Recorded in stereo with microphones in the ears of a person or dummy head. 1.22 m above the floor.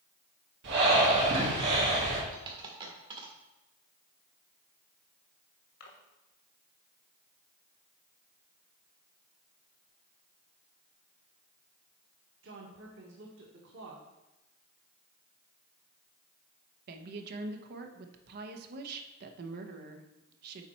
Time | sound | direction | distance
0.6 | breathing | 70° right (ahead or behind) | 2.5 m
2.3 | a dropped coin | 30° right (ahead or behind) | 1.6 m
5.8 | a splash | 70° left (ahead or behind) | 1.3 m
12.4 | a woman speaking | 60° right (ahead or behind) | 1.4 m
16.9 | a woman speaking | 55° right (ahead or behind) | 0.9 m